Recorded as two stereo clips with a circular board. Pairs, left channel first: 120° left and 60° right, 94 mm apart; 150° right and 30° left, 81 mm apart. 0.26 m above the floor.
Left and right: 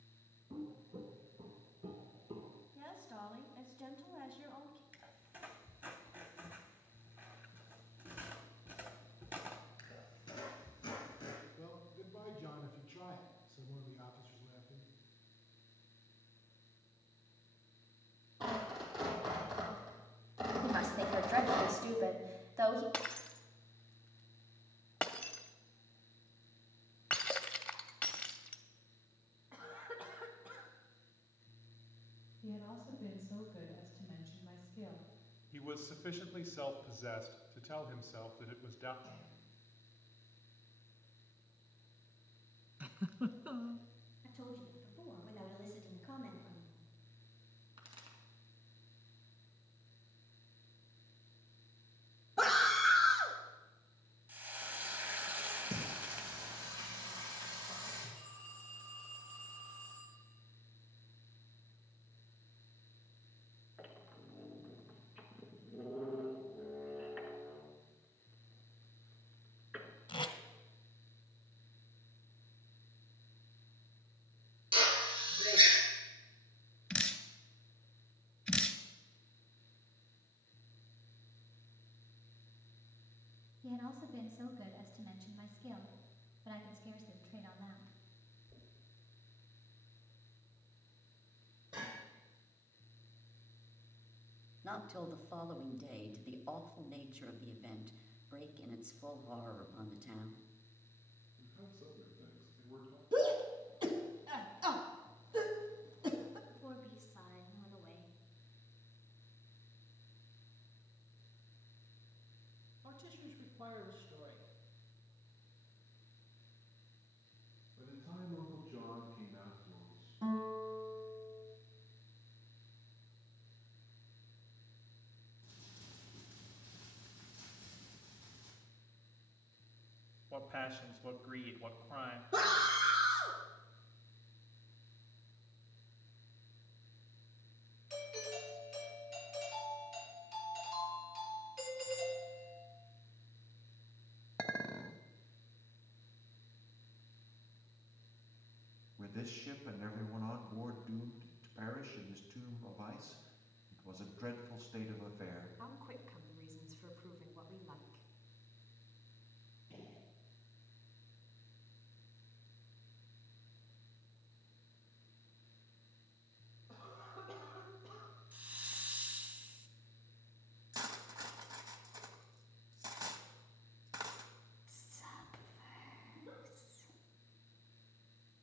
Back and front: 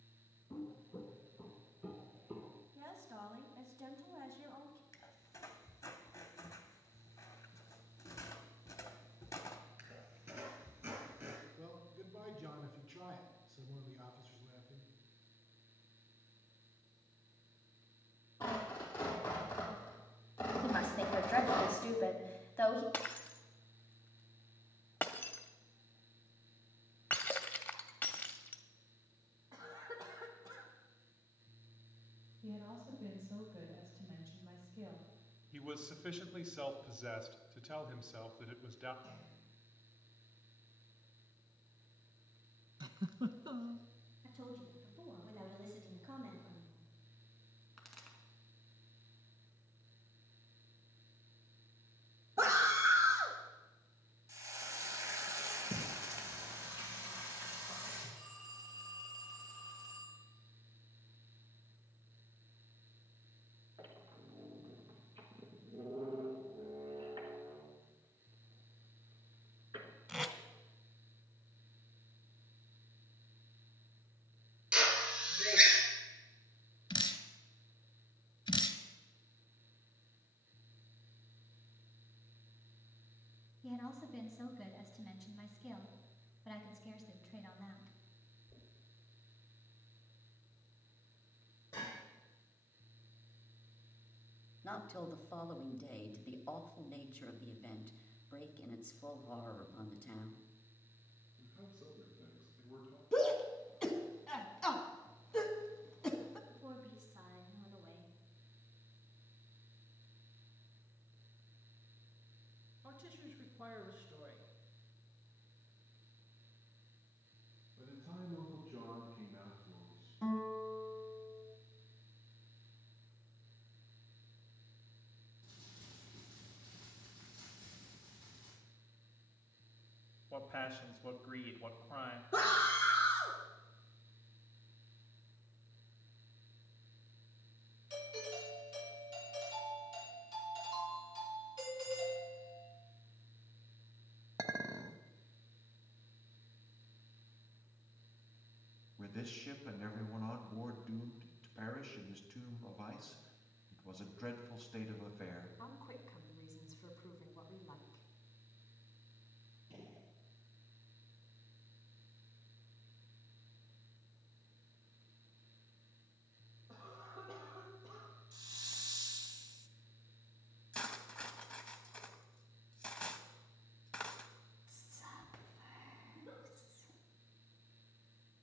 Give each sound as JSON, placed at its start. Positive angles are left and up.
{"t": 0.5, "sound": "footsteps", "azimuth_deg": -100, "distance_m": 1.1}
{"t": 2.8, "sound": "a woman speaking", "azimuth_deg": 10, "distance_m": 1.8}
{"t": 4.9, "sound": "a squeak", "azimuth_deg": -120, "distance_m": 1.1}
{"t": 9.8, "sound": "a squeak", "azimuth_deg": 80, "distance_m": 2.5}
{"t": 11.6, "sound": "a man speaking", "azimuth_deg": 60, "distance_m": 2.5}
{"t": 18.4, "sound": "tearing paper", "azimuth_deg": -90, "distance_m": 4.5}
{"t": 20.6, "sound": "a woman speaking", "azimuth_deg": -100, "distance_m": 1.5}
{"t": 22.9, "sound": "breaking glass", "azimuth_deg": 175, "distance_m": 0.7}
{"t": 29.5, "sound": "a cough", "azimuth_deg": 10, "distance_m": 1.9}
{"t": 32.4, "sound": "a woman speaking", "azimuth_deg": 65, "distance_m": 6.5}
{"t": 35.5, "sound": "a man speaking", "azimuth_deg": 95, "distance_m": 1.0}
{"t": 39.0, "sound": "a clunk", "azimuth_deg": 65, "distance_m": 7.0}
{"t": 42.8, "sound": "a giggle", "azimuth_deg": 10, "distance_m": 0.6}
{"t": 44.2, "sound": "a woman speaking", "azimuth_deg": 40, "distance_m": 5.5}
{"t": 47.8, "sound": "a pop", "azimuth_deg": -65, "distance_m": 2.0}
{"t": 52.4, "sound": "a scream", "azimuth_deg": 30, "distance_m": 1.2}
{"t": 54.3, "sound": "frying", "azimuth_deg": 0, "distance_m": 0.8}
{"t": 55.7, "sound": "singing", "azimuth_deg": -30, "distance_m": 4.0}
{"t": 58.2, "sound": "a phone ringing", "azimuth_deg": -65, "distance_m": 5.0}
{"t": 63.8, "sound": "a squeak", "azimuth_deg": 25, "distance_m": 1.6}
{"t": 70.1, "sound": "tape being pulled", "azimuth_deg": 115, "distance_m": 1.0}
{"t": 74.7, "sound": "a drill", "azimuth_deg": -50, "distance_m": 2.0}
{"t": 76.9, "sound": "dripping", "azimuth_deg": -160, "distance_m": 0.9}
{"t": 83.6, "sound": "a woman speaking", "azimuth_deg": -60, "distance_m": 2.5}
{"t": 88.5, "sound": "knocking", "azimuth_deg": -95, "distance_m": 7.0}
{"t": 94.6, "sound": "a woman speaking", "azimuth_deg": -115, "distance_m": 1.0}
{"t": 101.4, "sound": "a man speaking", "azimuth_deg": -45, "distance_m": 6.5}
{"t": 103.1, "sound": "a shout", "azimuth_deg": -70, "distance_m": 1.8}
{"t": 106.5, "sound": "a woman speaking", "azimuth_deg": 35, "distance_m": 3.0}
{"t": 112.8, "sound": "a woman speaking", "azimuth_deg": -40, "distance_m": 3.0}
{"t": 117.8, "sound": "a man speaking", "azimuth_deg": -5, "distance_m": 3.5}
{"t": 120.2, "sound": "a guitar", "azimuth_deg": -75, "distance_m": 2.0}
{"t": 125.4, "sound": "crumpling", "azimuth_deg": 10, "distance_m": 4.0}
{"t": 130.3, "sound": "a man speaking", "azimuth_deg": -120, "distance_m": 0.9}
{"t": 132.3, "sound": "a scream", "azimuth_deg": -90, "distance_m": 3.5}
{"t": 137.9, "sound": "a doorbell", "azimuth_deg": 30, "distance_m": 7.5}
{"t": 144.4, "sound": "a clink", "azimuth_deg": 45, "distance_m": 0.7}
{"t": 149.0, "sound": "a man speaking", "azimuth_deg": -65, "distance_m": 1.6}
{"t": 155.6, "sound": "a woman speaking", "azimuth_deg": -115, "distance_m": 1.8}
{"t": 159.7, "sound": "a gunshot", "azimuth_deg": 50, "distance_m": 4.0}
{"t": 166.7, "sound": "a cough", "azimuth_deg": 25, "distance_m": 6.5}
{"t": 168.3, "sound": "a hiss", "azimuth_deg": 10, "distance_m": 0.6}
{"t": 170.7, "sound": "cutlery clinking", "azimuth_deg": -80, "distance_m": 0.9}
{"t": 174.7, "sound": "whispering", "azimuth_deg": 35, "distance_m": 2.5}
{"t": 176.1, "sound": "a giggle", "azimuth_deg": -45, "distance_m": 4.5}